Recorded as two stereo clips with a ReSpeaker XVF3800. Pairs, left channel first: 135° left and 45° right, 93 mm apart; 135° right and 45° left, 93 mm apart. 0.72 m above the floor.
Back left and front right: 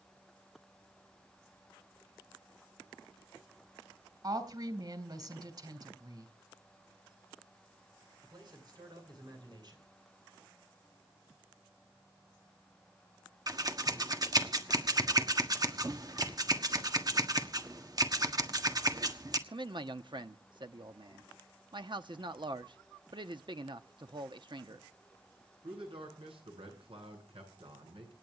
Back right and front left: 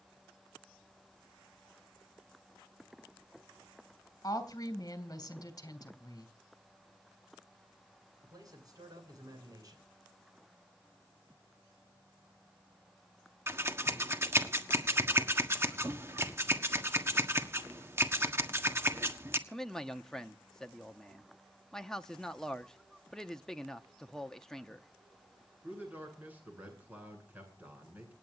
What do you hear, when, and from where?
4.2 s a woman speaking: 85° right, 3.5 m
8.2 s a man speaking: 5° right, 8.5 m
13.5 s scissors: 10° right, 1.5 m
19.5 s a man speaking: 50° right, 0.9 m
25.6 s a man speaking: 30° right, 9 m